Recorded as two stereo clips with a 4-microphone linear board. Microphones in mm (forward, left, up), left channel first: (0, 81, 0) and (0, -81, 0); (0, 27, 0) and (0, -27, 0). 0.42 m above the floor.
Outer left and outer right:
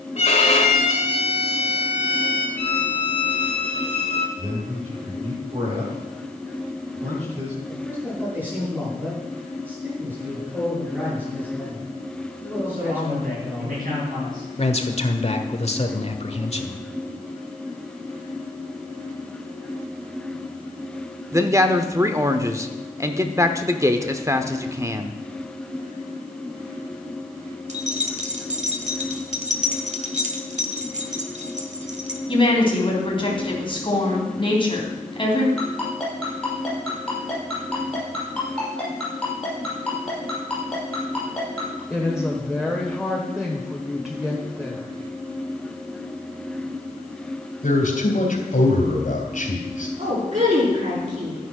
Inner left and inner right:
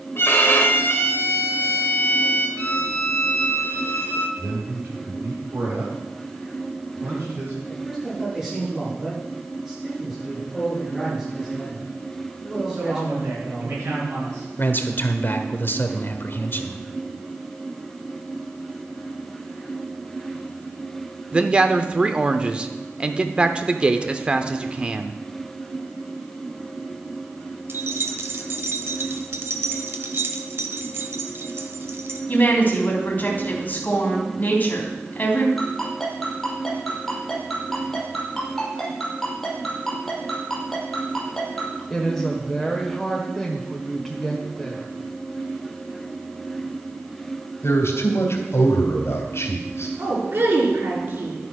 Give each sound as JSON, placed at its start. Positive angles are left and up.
{"t": 0.1, "sound": "a violin", "side_deg": 45, "distance_m": 1.8}
{"t": 2.6, "sound": "a violin", "side_deg": 45, "distance_m": 1.6}
{"t": 4.4, "sound": "a man speaking", "side_deg": -45, "distance_m": 8.0}
{"t": 7.7, "sound": "a man speaking", "side_deg": -10, "distance_m": 7.5}
{"t": 12.7, "sound": "a man speaking", "side_deg": -60, "distance_m": 6.0}
{"t": 14.6, "sound": "a man speaking", "side_deg": 45, "distance_m": 1.4}
{"t": 21.3, "sound": "a man speaking", "side_deg": -20, "distance_m": 0.8}
{"t": 27.7, "sound": "keys jangling", "side_deg": -50, "distance_m": 1.4}
{"t": 32.3, "sound": "a woman speaking", "side_deg": 35, "distance_m": 3.5}
{"t": 35.6, "sound": "a ringtone", "side_deg": 5, "distance_m": 5.5}
{"t": 41.9, "sound": "a woman speaking", "side_deg": -5, "distance_m": 1.5}
{"t": 47.6, "sound": "a man speaking", "side_deg": 60, "distance_m": 2.5}
{"t": 50.0, "sound": "a woman speaking", "side_deg": -55, "distance_m": 6.0}